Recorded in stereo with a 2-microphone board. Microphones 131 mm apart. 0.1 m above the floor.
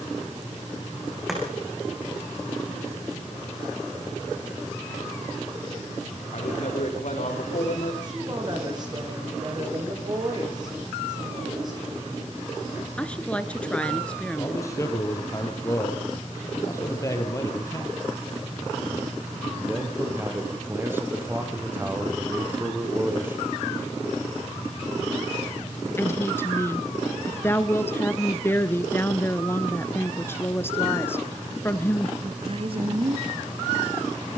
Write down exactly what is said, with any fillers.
I should like to try an experiment. All silver was kind of well. That's a bag of money. Then took out it, glanced at the clock of the tower, and made further orders. And he to me, if thou wilt have me bear thee down there along that bank which Iolaus lies, from him who calls on me,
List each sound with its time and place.
1.3 s chopping: centre (ahead or behind), 6.5 m
6.3 s a man speaking: 65° left (ahead or behind), 6.5 m
8.0 s a woman speaking: 35° right (ahead or behind), 6 m
13.0 s a woman speaking: 10° left (ahead or behind), 1.1 m
14.4 s a man speaking: 25° left (ahead or behind), 2.5 m
19.6 s a man speaking: 15° right (ahead or behind), 3 m
26.0 s a woman speaking: 20° left (ahead or behind), 1.1 m
32.2 s a woman speaking: 45° right (ahead or behind), 2.5 m